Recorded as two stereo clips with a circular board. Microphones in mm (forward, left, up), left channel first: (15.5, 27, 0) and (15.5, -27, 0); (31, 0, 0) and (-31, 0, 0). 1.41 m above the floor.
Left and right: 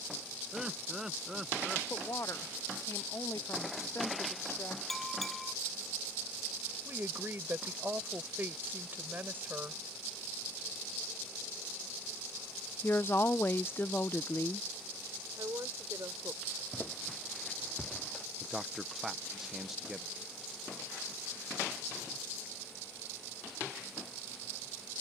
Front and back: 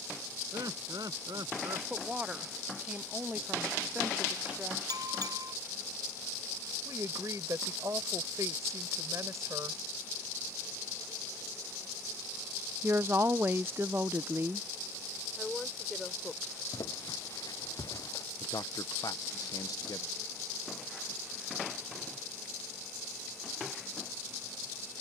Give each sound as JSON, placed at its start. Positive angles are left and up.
{"t": 0.5, "sound": "laughter", "azimuth_deg": -170}
{"t": 1.9, "sound": "a woman speaking", "azimuth_deg": 115}
{"t": 4.9, "sound": "a bell", "azimuth_deg": 175}
{"t": 6.8, "sound": "a woman speaking", "azimuth_deg": -145}
{"t": 12.8, "sound": "a woman speaking", "azimuth_deg": 130}
{"t": 15.4, "sound": "a woman speaking", "azimuth_deg": -90}
{"t": 16.7, "sound": "footsteps", "azimuth_deg": 5}
{"t": 18.4, "sound": "a man speaking", "azimuth_deg": -5}